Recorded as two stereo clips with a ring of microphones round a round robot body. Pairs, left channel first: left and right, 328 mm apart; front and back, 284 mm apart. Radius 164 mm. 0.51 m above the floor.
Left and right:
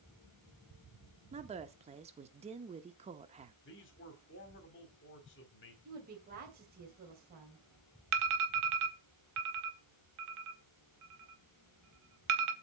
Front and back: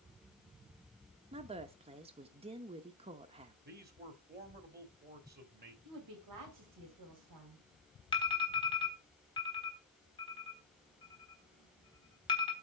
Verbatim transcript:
My birthplace was Dinwiddie Courthouse. These were formidable forts of Maine. You would be glad to see his little son.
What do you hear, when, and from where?
1.3 s a woman speaking: 135° right, 0.7 m
3.6 s a man speaking: 135° left, 1.8 m
5.8 s a woman speaking: 155° right, 2.5 m
8.1 s an alarm: 70° right, 1.2 m